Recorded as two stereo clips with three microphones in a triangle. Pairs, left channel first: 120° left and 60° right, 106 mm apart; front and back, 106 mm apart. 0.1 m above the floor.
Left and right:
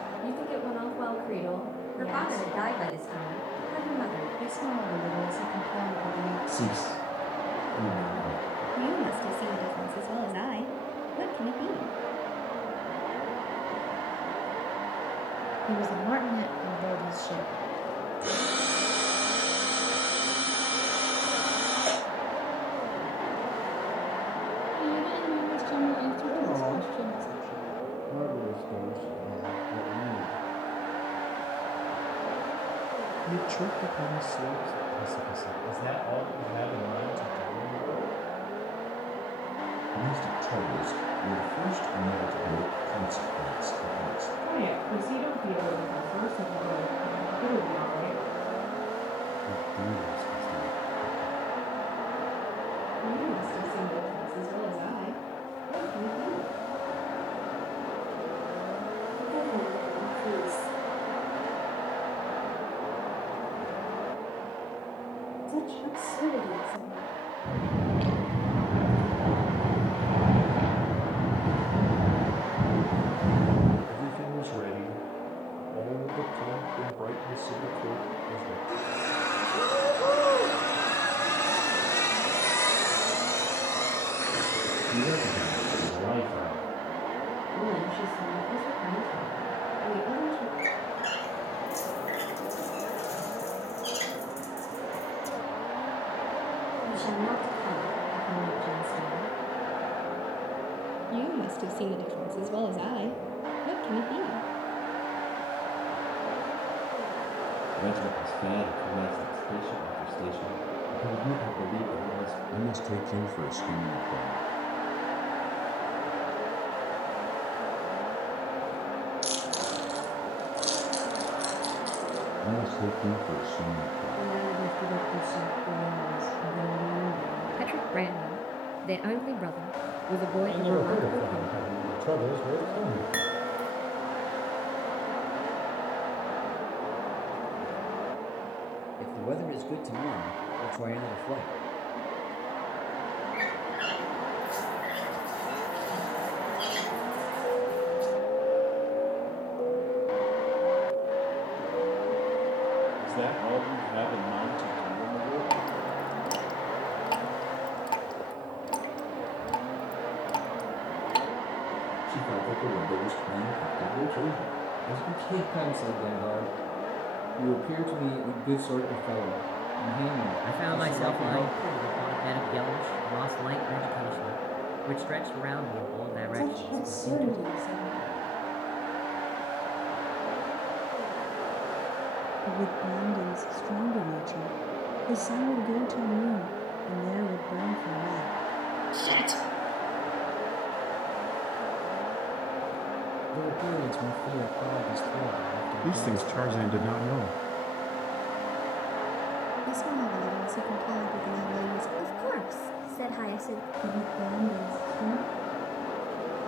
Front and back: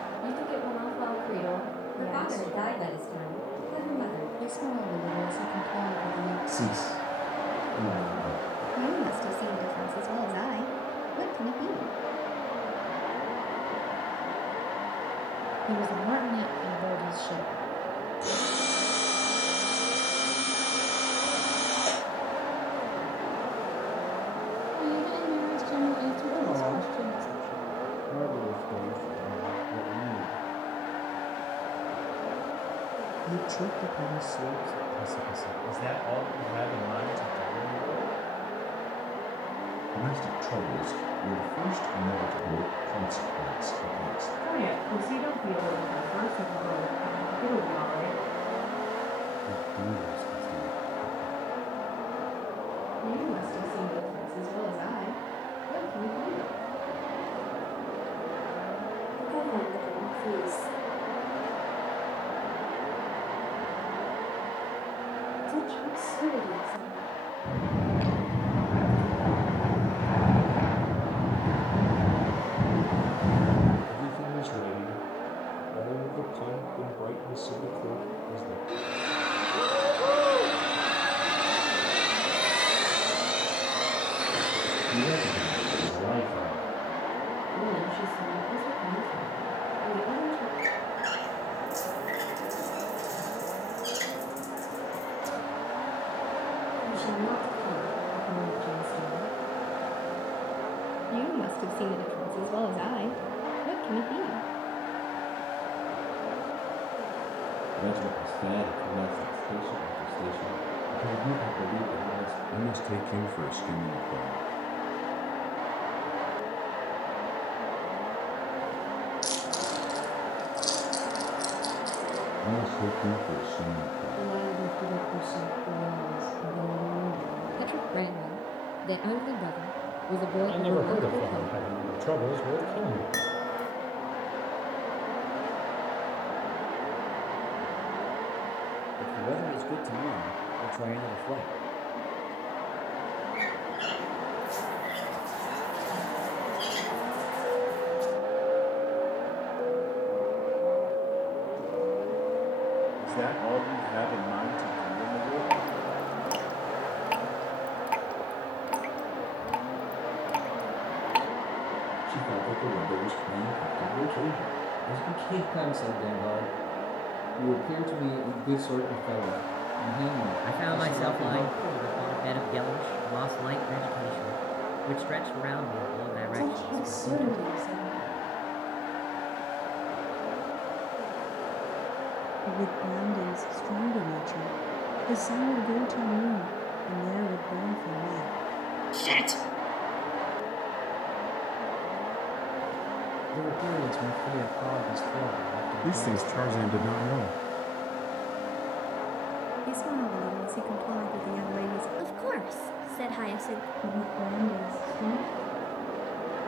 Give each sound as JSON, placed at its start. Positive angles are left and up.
{"t": 0.2, "sound": "a woman speaking", "azimuth_deg": 45, "distance_m": 5.5}
{"t": 2.0, "sound": "a woman speaking", "azimuth_deg": 35, "distance_m": 6.5}
{"t": 4.4, "sound": "a woman speaking", "azimuth_deg": 40, "distance_m": 4.0}
{"t": 6.5, "sound": "a man speaking", "azimuth_deg": 120, "distance_m": 4.5}
{"t": 8.8, "sound": "a woman speaking", "azimuth_deg": -125, "distance_m": 2.5}
{"t": 15.7, "sound": "a woman speaking", "azimuth_deg": 165, "distance_m": 2.5}
{"t": 18.2, "sound": "a drill", "azimuth_deg": 10, "distance_m": 5.0}
{"t": 24.7, "sound": "a woman speaking", "azimuth_deg": 130, "distance_m": 4.5}
{"t": 26.3, "sound": "a woman speaking", "azimuth_deg": 65, "distance_m": 4.5}
{"t": 28.1, "sound": "a man speaking", "azimuth_deg": -55, "distance_m": 2.0}
{"t": 33.3, "sound": "a man speaking", "azimuth_deg": 45, "distance_m": 2.0}
{"t": 35.6, "sound": "a man speaking", "azimuth_deg": 85, "distance_m": 7.0}
{"t": 40.0, "sound": "a man speaking", "azimuth_deg": -75, "distance_m": 4.5}
{"t": 44.4, "sound": "a woman speaking", "azimuth_deg": -50, "distance_m": 8.0}
{"t": 49.5, "sound": "a man speaking", "azimuth_deg": 60, "distance_m": 1.6}
{"t": 53.0, "sound": "a woman speaking", "azimuth_deg": -50, "distance_m": 6.5}
{"t": 59.2, "sound": "a woman speaking", "azimuth_deg": -65, "distance_m": 6.0}
{"t": 65.5, "sound": "a woman speaking", "azimuth_deg": 80, "distance_m": 6.0}
{"t": 67.5, "sound": "snoring", "azimuth_deg": -65, "distance_m": 8.5}
{"t": 73.9, "sound": "a man speaking", "azimuth_deg": 10, "distance_m": 3.5}
{"t": 78.7, "sound": "a splash", "azimuth_deg": 115, "distance_m": 1.3}
{"t": 84.9, "sound": "a man speaking", "azimuth_deg": -25, "distance_m": 5.5}
{"t": 87.5, "sound": "a woman speaking", "azimuth_deg": 25, "distance_m": 6.5}
{"t": 90.6, "sound": "a squeak", "azimuth_deg": 120, "distance_m": 2.5}
{"t": 96.9, "sound": "a woman speaking", "azimuth_deg": -15, "distance_m": 9.0}
{"t": 101.1, "sound": "a woman speaking", "azimuth_deg": -75, "distance_m": 2.5}
{"t": 107.8, "sound": "a man speaking", "azimuth_deg": 155, "distance_m": 3.5}
{"t": 112.5, "sound": "a man speaking", "azimuth_deg": -55, "distance_m": 1.8}
{"t": 119.2, "sound": "chewing", "azimuth_deg": -50, "distance_m": 3.0}
{"t": 122.4, "sound": "a man speaking", "azimuth_deg": -15, "distance_m": 2.5}
{"t": 124.2, "sound": "a woman speaking", "azimuth_deg": 5, "distance_m": 2.5}
{"t": 127.6, "sound": "a woman speaking", "azimuth_deg": 10, "distance_m": 1.6}
{"t": 130.5, "sound": "a man speaking", "azimuth_deg": -90, "distance_m": 3.0}
{"t": 133.1, "sound": "a chime", "azimuth_deg": 0, "distance_m": 1.9}
{"t": 139.0, "sound": "a man speaking", "azimuth_deg": 60, "distance_m": 2.5}
{"t": 143.3, "sound": "a squeak", "azimuth_deg": 15, "distance_m": 9.5}
{"t": 147.4, "sound": "an alarm", "azimuth_deg": 120, "distance_m": 4.0}
{"t": 153.0, "sound": "a man speaking", "azimuth_deg": -65, "distance_m": 3.5}
{"t": 155.5, "sound": "dripping", "azimuth_deg": 110, "distance_m": 0.8}
{"t": 162.1, "sound": "a man speaking", "azimuth_deg": -5, "distance_m": 8.0}
{"t": 165.5, "sound": "a man speaking", "azimuth_deg": 50, "distance_m": 3.5}
{"t": 170.4, "sound": "a man speaking", "azimuth_deg": -40, "distance_m": 1.8}
{"t": 176.3, "sound": "a woman speaking", "azimuth_deg": 125, "distance_m": 5.5}
{"t": 182.5, "sound": "a woman speaking", "azimuth_deg": -35, "distance_m": 1.7}
{"t": 188.9, "sound": "a shout", "azimuth_deg": -90, "distance_m": 2.5}
{"t": 193.3, "sound": "a man speaking", "azimuth_deg": 100, "distance_m": 3.5}
{"t": 195.8, "sound": "a man speaking", "azimuth_deg": -10, "distance_m": 1.1}
{"t": 199.7, "sound": "a woman speaking", "azimuth_deg": -60, "distance_m": 1.3}
{"t": 202.0, "sound": "a woman speaking", "azimuth_deg": 90, "distance_m": 1.5}
{"t": 203.8, "sound": "a woman speaking", "azimuth_deg": -60, "distance_m": 5.0}